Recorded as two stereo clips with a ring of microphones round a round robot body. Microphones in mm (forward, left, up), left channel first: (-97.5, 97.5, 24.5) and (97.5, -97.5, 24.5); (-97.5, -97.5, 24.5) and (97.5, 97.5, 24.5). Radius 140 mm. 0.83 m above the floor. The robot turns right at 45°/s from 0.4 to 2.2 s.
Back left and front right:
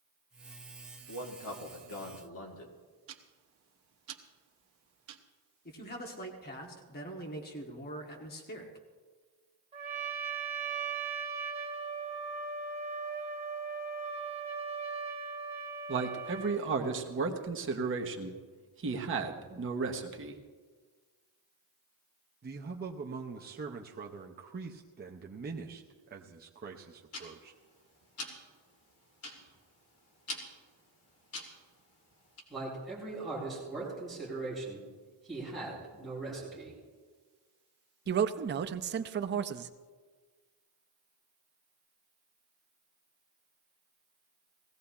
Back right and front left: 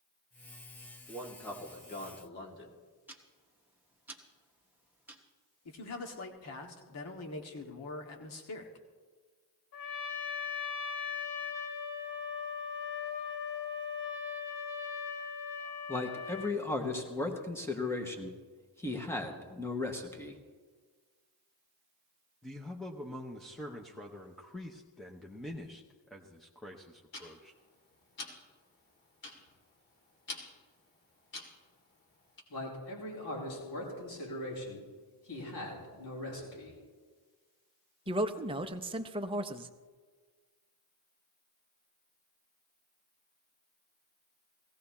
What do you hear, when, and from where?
1.1 s a man speaking: 125° left, 2 m; by 2.8 s 175° left, 2 m
3.1 s ticking: 35° right, 1.3 m
5.7 s a man speaking: 170° right, 1.7 m
9.7 s a trumpet: 115° right, 1.5 m
15.9 s a man speaking: 55° right, 1.3 m
22.4 s a man speaking: 45° right, 0.9 m
27.1 s ticking: 175° left, 2.5 m
32.5 s a man speaking: 135° right, 8 m
38.1 s a man speaking: 20° right, 0.7 m